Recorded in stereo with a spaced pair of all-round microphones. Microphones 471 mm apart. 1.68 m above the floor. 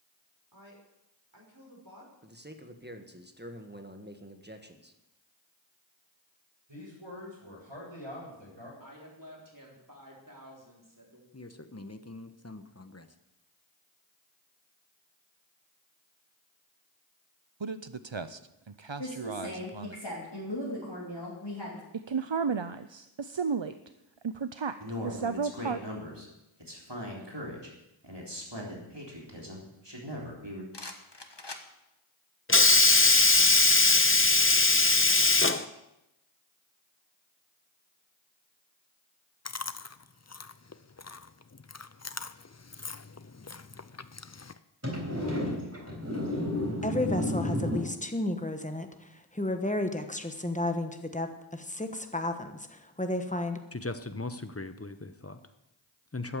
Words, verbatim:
For the sake of appearances, Durham went on making objections. These words were hardly out of the gar- I have left him five thousand, said the... We are certainly making some progress. Put it to the test and cast this your eyes same, upon the... Except in lieu of the cornmeal, we had... It can harmonize, assimilate, and protect Nor the several its great part- numbers, its fine courage, and its splendid patriotism should never be... Re- Every vessel has at least two Negroes in it, who are very dexterous in diving to the depth of six fathoms, where they find... She jested most agreeably, they thought. And Charles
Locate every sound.
0.5 s a woman speaking: 50° right (ahead or behind), 4.5 m
2.2 s a man speaking: 20° right (ahead or behind), 1.4 m
6.7 s a man speaking: 75° right (ahead or behind), 7.5 m
8.8 s a woman speaking: 45° right (ahead or behind), 4 m
11.3 s a man speaking: 30° left (ahead or behind), 0.9 m
17.6 s a man speaking: 70° right (ahead or behind), 0.8 m
19.0 s a woman speaking: 60° left (ahead or behind), 3.5 m
21.9 s a woman speaking: 70° right (ahead or behind), 0.6 m
24.8 s a man speaking: 60° right (ahead or behind), 3.5 m
30.7 s a rattle: 60° left (ahead or behind), 1.3 m
32.5 s a hiss: 25° left (ahead or behind), 0.7 m
39.5 s chewing: 35° left (ahead or behind), 0.5 m
44.8 s a sliding door: 30° right (ahead or behind), 3.5 m
46.8 s a woman speaking: 15° left (ahead or behind), 1.2 m
53.7 s a man speaking: 30° left (ahead or behind), 0.9 m